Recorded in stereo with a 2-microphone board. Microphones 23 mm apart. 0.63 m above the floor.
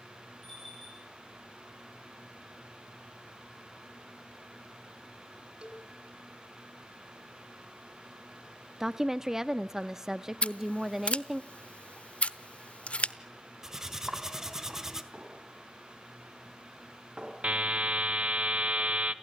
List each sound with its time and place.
0.4 s a bell: 15° left (ahead or behind), 10 m
5.6 s a cowbell: 50° right (ahead or behind), 3 m
8.8 s a woman speaking: 20° right (ahead or behind), 0.6 m
10.4 s scissors: 65° left (ahead or behind), 0.8 m
13.6 s cutlery clinking: 20° right (ahead or behind), 1.8 m
15.1 s a clink: 50° right (ahead or behind), 5 m
17.4 s a buzzer: 65° right (ahead or behind), 0.9 m